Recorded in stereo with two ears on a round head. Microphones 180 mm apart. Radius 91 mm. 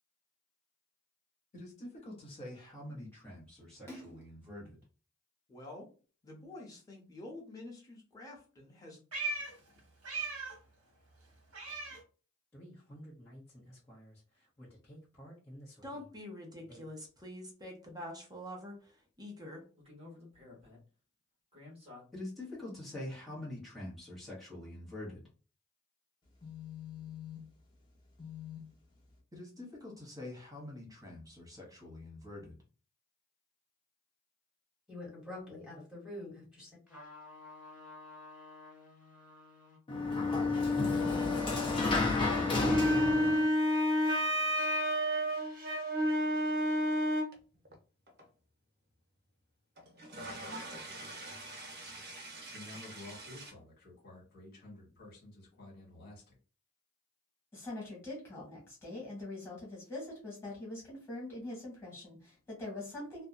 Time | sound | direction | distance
1.5 | a man speaking | 40° left (ahead or behind) | 1.2 m
3.9 | a splash | 15° left (ahead or behind) | 0.7 m
5.5 | a man speaking | 15° left (ahead or behind) | 0.7 m
9.1 | a cat meowing | 80° right | 0.8 m
12.5 | a man speaking | 15° left (ahead or behind) | 0.9 m
15.8 | a woman speaking | 20° right (ahead or behind) | 0.8 m
19.8 | a man speaking | 30° right (ahead or behind) | 1.4 m
22.1 | a man speaking | centre (ahead or behind) | 1.2 m
26.2 | a phone buzzing | 20° left (ahead or behind) | 1.1 m
29.3 | a man speaking | 15° right (ahead or behind) | 0.9 m
34.9 | a woman speaking | 5° right (ahead or behind) | 1.6 m
36.9 | a trumpet | 5° right (ahead or behind) | 1.5 m
39.9 | a sliding door | 25° left (ahead or behind) | 0.9 m
42.5 | a flute | 45° right (ahead or behind) | 1.5 m
47.3 | a toilet flushing | 50° right (ahead or behind) | 0.6 m
52.5 | a man speaking | 50° left (ahead or behind) | 1.6 m
57.5 | a woman speaking | 10° left (ahead or behind) | 1.3 m